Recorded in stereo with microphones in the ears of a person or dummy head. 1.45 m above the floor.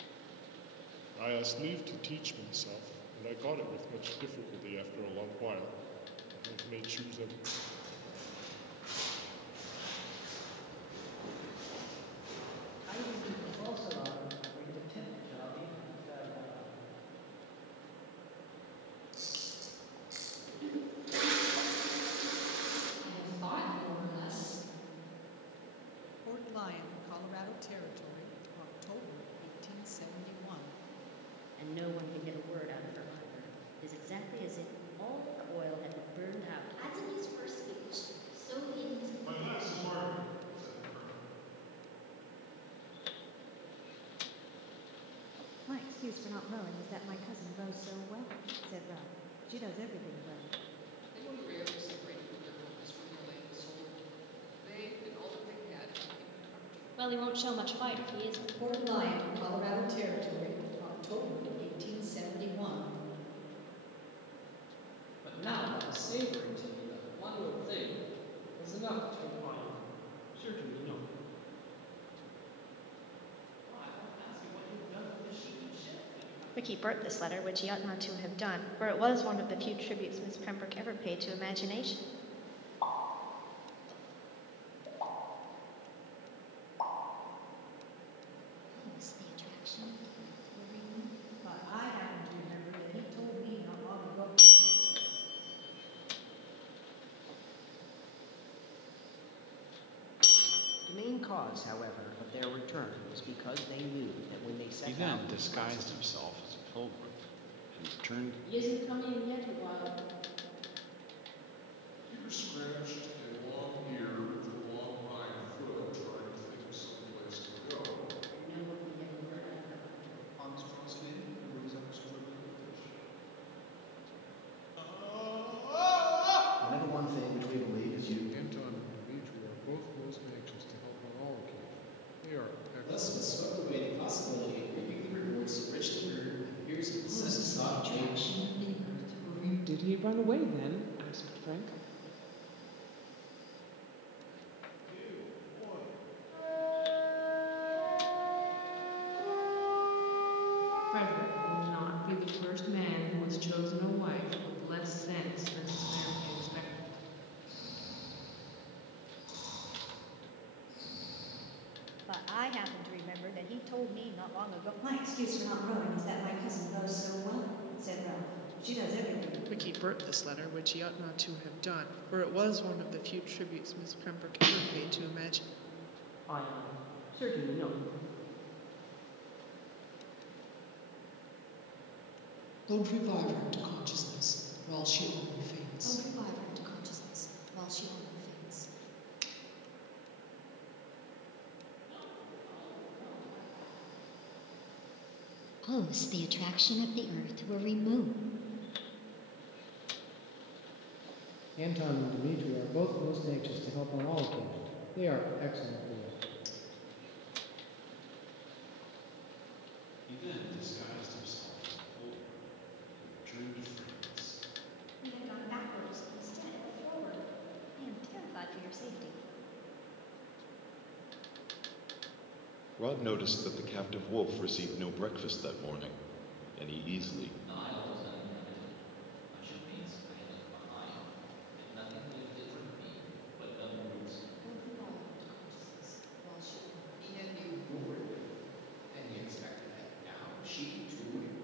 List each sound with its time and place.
1.1 s a man speaking: 45° right (ahead or behind), 0.8 m
7.4 s footsteps: 60° right (ahead or behind), 5 m; by 13.6 s 25° right (ahead or behind), 5.5 m
12.9 s a man speaking: centre (ahead or behind), 2 m
19.1 s a camera shutter: 10° right (ahead or behind), 0.6 m
20.5 s a toilet flushing: 55° right (ahead or behind), 0.9 m
23.0 s a woman speaking: 20° right (ahead or behind), 3.5 m
26.2 s a woman speaking: 90° left, 0.9 m
31.6 s a woman speaking: 50° right (ahead or behind), 1.1 m
36.8 s a woman speaking: 25° right (ahead or behind), 4 m
39.2 s a man speaking: 80° right, 2 m
45.7 s a woman speaking: 10° right (ahead or behind), 0.5 m
51.1 s a man speaking: 5° right (ahead or behind), 2.5 m
57.0 s a woman speaking: 25° right (ahead or behind), 1.1 m
58.6 s a woman speaking: 35° right (ahead or behind), 4 m
65.2 s a man speaking: 15° left (ahead or behind), 2 m
69.4 s a man speaking: 45° left (ahead or behind), 1.0 m
73.7 s a man speaking: 40° right (ahead or behind), 2.0 m
76.6 s a woman speaking: 5° left (ahead or behind), 0.7 m
82.8 s a pop: 30° left (ahead or behind), 1.7 m
88.7 s a woman speaking: 45° right (ahead or behind), 1.7 m
91.4 s a woman speaking: 75° right (ahead or behind), 1.2 m
94.4 s a bell: 25° left (ahead or behind), 2 m
100.9 s a man speaking: 30° left (ahead or behind), 0.6 m
104.8 s a man speaking: 35° right (ahead or behind), 0.5 m
108.4 s a woman speaking: 25° left (ahead or behind), 2 m
112.1 s a man speaking: 85° left, 3.5 m
118.3 s a woman speaking: 80° right, 4 m
120.4 s a man speaking: 25° left (ahead or behind), 2.5 m
124.8 s a scream: 20° left (ahead or behind), 1.4 m
126.6 s a man speaking: 20° left (ahead or behind), 1.3 m
128.3 s a man speaking: 55° left (ahead or behind), 0.8 m
132.8 s a man speaking: 75° left (ahead or behind), 2.5 m
137.0 s a woman speaking: 35° left (ahead or behind), 2.5 m
139.7 s a woman speaking: 40° right (ahead or behind), 0.5 m
144.9 s a man speaking: 50° left (ahead or behind), 1.1 m
146.3 s a flute: 20° right (ahead or behind), 4.5 m
150.9 s a woman speaking: 85° left, 1.4 m
155.6 s snoring: 80° left, 3.5 m
162.1 s a woman speaking: 40° right (ahead or behind), 0.6 m
164.8 s a woman speaking: 40° right (ahead or behind), 2.5 m
169.5 s a woman speaking: 45° right (ahead or behind), 0.5 m
174.4 s a snare drum: 35° right (ahead or behind), 0.6 m
176.3 s a man speaking: 15° left (ahead or behind), 1.0 m
182.7 s a woman speaking: 50° left (ahead or behind), 1.9 m
185.8 s a woman speaking: 80° right, 1.7 m
189.2 s a finger snap: 85° right, 0.8 m
191.8 s a woman speaking: 35° right (ahead or behind), 4 m
195.6 s a woman speaking: 30° left (ahead or behind), 0.5 m
201.6 s a man speaking: 35° left (ahead or behind), 0.6 m
206.4 s a clink: 70° left (ahead or behind), 1.2 m
210.1 s a man speaking: 45° left (ahead or behind), 2.5 m
215.0 s a woman speaking: 85° left, 3 m
217.8 s a woman speaking: 5° left (ahead or behind), 1.1 m
222.8 s a man speaking: 10° left (ahead or behind), 0.9 m
227.4 s a man speaking: 50° right (ahead or behind), 3.5 m
234.4 s a woman speaking: 20° left (ahead or behind), 2 m
237.0 s a man speaking: 5° right (ahead or behind), 4 m